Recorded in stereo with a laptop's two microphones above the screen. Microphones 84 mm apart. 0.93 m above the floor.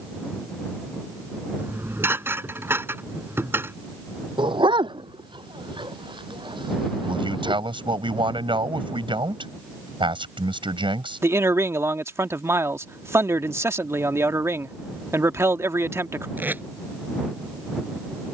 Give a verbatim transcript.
Will you tell us what we want to know if we don't? Asked Mister Jenks. The inner ring along its front of Miles thundered incessantly on the outer ring, and repelled every attempt to...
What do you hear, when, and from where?
1.6 s dishes clattering: 25° right (ahead or behind)
4.4 s a dog barking: 70° right (ahead or behind)
7.0 s a man speaking: 85° right
11.2 s a man speaking: 35° right (ahead or behind)
16.4 s tape being pulled: 25° right (ahead or behind)